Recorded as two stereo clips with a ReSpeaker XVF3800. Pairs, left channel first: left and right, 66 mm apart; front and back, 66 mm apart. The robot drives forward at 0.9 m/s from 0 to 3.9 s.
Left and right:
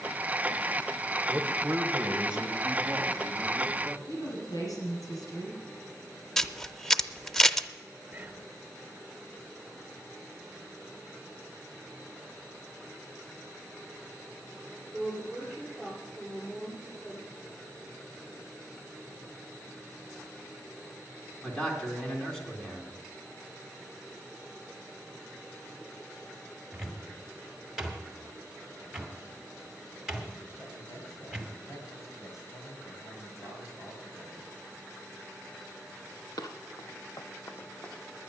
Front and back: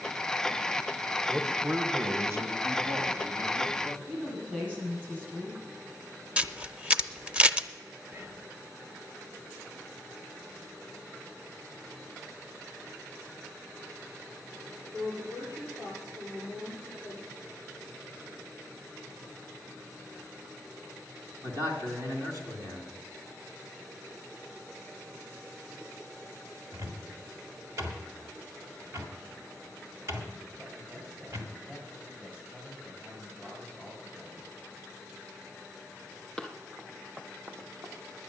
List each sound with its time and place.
1.3 s a man speaking: 80° right, 1.0 m; by 4.0 s 170° right, 2.5 m
4.1 s a woman speaking: 120° left, 7.5 m
6.4 s a camera shutter: 165° left, 0.6 m
8.1 s whispering: 130° right, 1.4 m
14.9 s a woman speaking: 175° left, 7.5 m
21.4 s a man speaking: 175° left, 3 m
26.7 s a cupboard door: 165° right, 2 m
30.6 s a man speaking: 125° left, 6 m
36.4 s running footsteps: 100° left, 1.9 m; by 38.2 s 170° right, 0.8 m